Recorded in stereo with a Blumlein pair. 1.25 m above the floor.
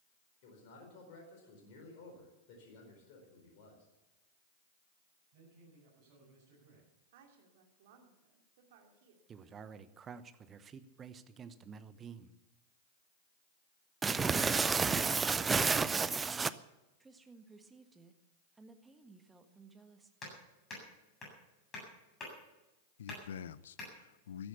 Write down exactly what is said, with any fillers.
It was not until breakfast was nearly over that she understood who he was. Then came the episode of Mister Grey. I should have left long ago, the part where he is... She was already crouched with her feet braced against a metal beam. Tristram perceived it, and the pain he felt from jealous... He advanced, re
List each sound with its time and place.
0.4 s a man speaking: 45° left, 4.5 m
5.3 s a man speaking: 45° right, 7 m
7.1 s a woman speaking: 55° right, 2.5 m
9.3 s a man speaking: 25° right, 1.0 m
14.0 s crumpling: 15° right, 0.5 m
17.0 s a woman speaking: 10° right, 1.6 m
20.2 s hammering: 25° left, 8 m
23.0 s a man speaking: 60° left, 0.6 m